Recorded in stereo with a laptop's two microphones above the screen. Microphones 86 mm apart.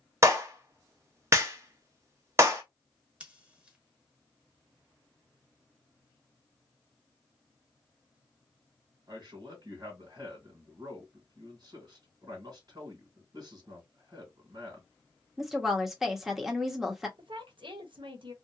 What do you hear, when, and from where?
0.2 s a clap: 35° right (ahead or behind), 1.0 m
3.2 s scissors: 15° right (ahead or behind), 0.9 m
9.1 s a man speaking: 50° right (ahead or behind), 1.5 m
15.4 s a woman speaking: 5° right (ahead or behind), 1.1 m
17.2 s a woman speaking: 75° right (ahead or behind), 0.9 m